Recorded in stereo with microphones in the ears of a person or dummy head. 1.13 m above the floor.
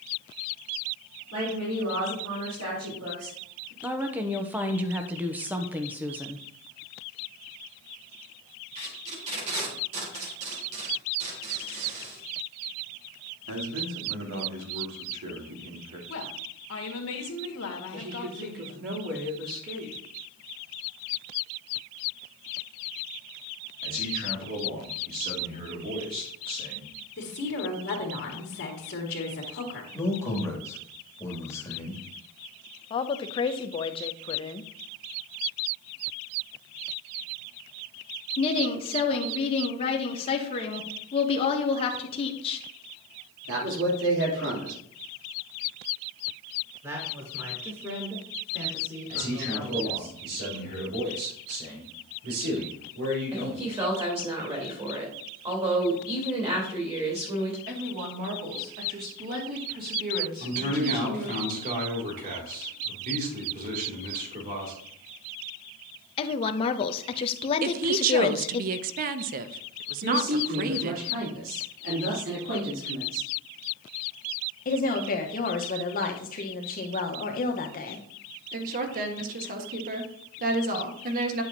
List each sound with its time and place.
1.3 s a woman speaking: 75° right (ahead or behind), 3.5 m
3.8 s a woman speaking: 10° right (ahead or behind), 0.7 m
8.8 s tape being pulled: 35° right (ahead or behind), 2.5 m
13.5 s a man speaking: 85° right, 2 m
16.1 s a woman speaking: 80° left, 1.9 m
17.9 s a woman speaking: 55° right (ahead or behind), 3 m
23.8 s a man speaking: 40° right (ahead or behind), 2.5 m
27.2 s a woman speaking: 75° left (ahead or behind), 2 m
29.9 s a man speaking: 20° left (ahead or behind), 2.5 m
32.9 s a woman speaking: 25° left (ahead or behind), 0.7 m
38.4 s a woman speaking: 35° left (ahead or behind), 1.0 m
43.5 s a man speaking: 65° right (ahead or behind), 3 m
46.8 s a man speaking: 10° right (ahead or behind), 4.5 m
49.1 s a man speaking: 75° right (ahead or behind), 4.5 m
53.3 s a woman speaking: 30° right (ahead or behind), 3 m
57.7 s a woman speaking: 45° right (ahead or behind), 2.5 m
60.4 s a man speaking: 45° right (ahead or behind), 3 m
66.2 s a woman speaking: 35° left (ahead or behind), 0.7 m
67.6 s a woman speaking: 45° right (ahead or behind), 0.7 m
70.0 s a man speaking: 70° right (ahead or behind), 3 m
74.7 s a woman speaking: 40° left (ahead or behind), 1.1 m
78.5 s a woman speaking: 45° right (ahead or behind), 1.5 m